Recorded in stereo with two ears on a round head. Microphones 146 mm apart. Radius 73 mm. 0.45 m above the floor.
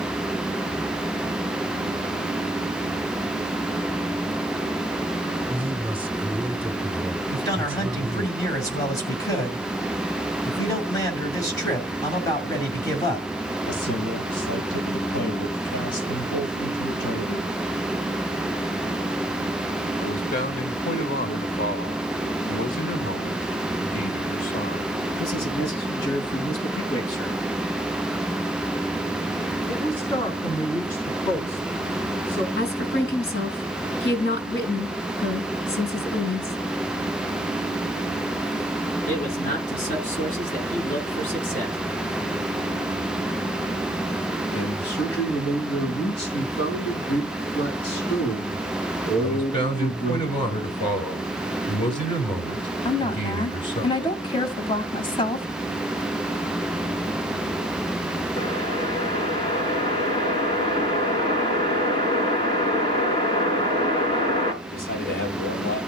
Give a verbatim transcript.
We've done our hunting pretty near as well as we could. If we don't land her this trip, I'm about ready to give up. This is a message from Jared from Mister Dexter. Let me start from the reach the coast. So as for Frank himself, he had not written her since his illness. It was not to such sources that he looked for success. And the surgeon remained in a roots and found a great flat stone. I was bound in point of honor to follow. It was in a moment. I'm not mad, and I don't care for Black myself. Decided to have a little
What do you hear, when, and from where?
5.5 s a man speaking: 10° right (ahead or behind), 1.5 m
7.3 s a man speaking: 20° left (ahead or behind), 2.5 m
13.7 s a man speaking: 85° left, 9.5 m
20.0 s a man speaking: 55° left (ahead or behind), 1.7 m
25.2 s a man speaking: 70° left (ahead or behind), 5 m
29.7 s a woman speaking: 30° left (ahead or behind), 3.5 m
32.6 s a woman speaking: 75° left (ahead or behind), 4.5 m
39.1 s a man speaking: 50° left (ahead or behind), 4 m
44.5 s a man speaking: 75° left (ahead or behind), 4 m
49.2 s a man speaking: 30° left (ahead or behind), 5 m
52.9 s a woman speaking: 30° left (ahead or behind), 2.5 m
58.4 s a whoosh: 35° left (ahead or behind), 4.5 m
64.6 s a man speaking: 65° left (ahead or behind), 9.5 m